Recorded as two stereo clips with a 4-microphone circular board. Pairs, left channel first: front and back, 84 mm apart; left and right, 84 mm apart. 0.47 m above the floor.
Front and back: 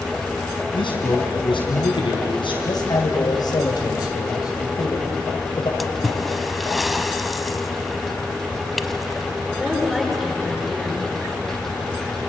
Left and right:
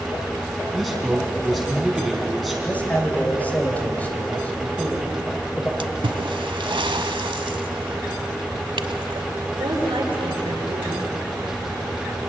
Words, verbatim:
Each group is individuals just having their facilities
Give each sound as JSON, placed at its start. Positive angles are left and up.
{"t": 0.7, "sound": "a man speaking", "azimuth_deg": 0, "distance_m": 5.0}
{"t": 2.6, "sound": "a man speaking", "azimuth_deg": 20, "distance_m": 2.5}
{"t": 5.8, "sound": "a splash", "azimuth_deg": -90, "distance_m": 0.9}
{"t": 9.6, "sound": "a woman speaking", "azimuth_deg": -95, "distance_m": 8.0}